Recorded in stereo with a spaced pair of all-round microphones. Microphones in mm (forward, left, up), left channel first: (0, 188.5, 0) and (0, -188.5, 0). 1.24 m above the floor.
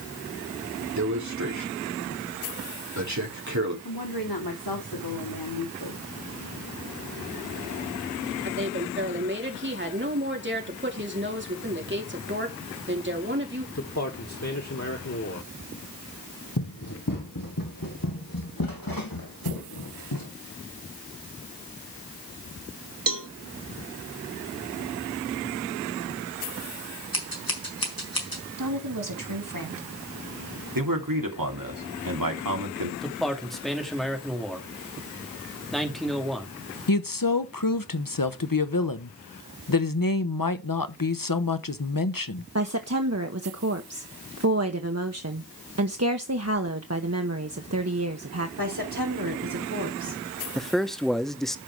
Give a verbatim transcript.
Illustration. A checked careless. I'm wondering that myself, Sibylla Van. Had they been fairly mated, he had no more dared to put his nose within the gates of Dort than dare one of you took part in the Spanish-American War. Donovan was a true friend. They were agreed upon this, and by common consent took part in the Spanish-American War. nineteen oh one. He had so proved himself to be a villain that his name might not be so much as mentioned. By September it was a corpse, void of emotion, and scarcely hallowed by the memories of thirty years of happiness. By September it was a corpse. The first was dis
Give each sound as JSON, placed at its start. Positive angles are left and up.
{"t": 1.0, "sound": "a man speaking", "side_deg": -50, "distance_m": 3.5}
{"t": 3.9, "sound": "a woman speaking", "side_deg": 80, "distance_m": 2.5}
{"t": 8.4, "sound": "a woman speaking", "side_deg": -30, "distance_m": 3.0}
{"t": 13.8, "sound": "a man speaking", "side_deg": 45, "distance_m": 1.7}
{"t": 16.6, "sound": "running footsteps", "side_deg": 55, "distance_m": 3.5}
{"t": 23.1, "sound": "a cowbell", "side_deg": -60, "distance_m": 1.0}
{"t": 27.1, "sound": "scissors", "side_deg": 70, "distance_m": 5.5}
{"t": 28.6, "sound": "a woman speaking", "side_deg": -60, "distance_m": 2.5}
{"t": 30.8, "sound": "a man speaking", "side_deg": -65, "distance_m": 3.0}
{"t": 33.0, "sound": "a man speaking", "side_deg": 0, "distance_m": 2.5}
{"t": 36.9, "sound": "a woman speaking", "side_deg": 65, "distance_m": 1.1}
{"t": 42.5, "sound": "a woman speaking", "side_deg": -45, "distance_m": 1.0}
{"t": 48.6, "sound": "a woman speaking", "side_deg": -50, "distance_m": 4.0}
{"t": 50.5, "sound": "a man speaking", "side_deg": 0, "distance_m": 1.0}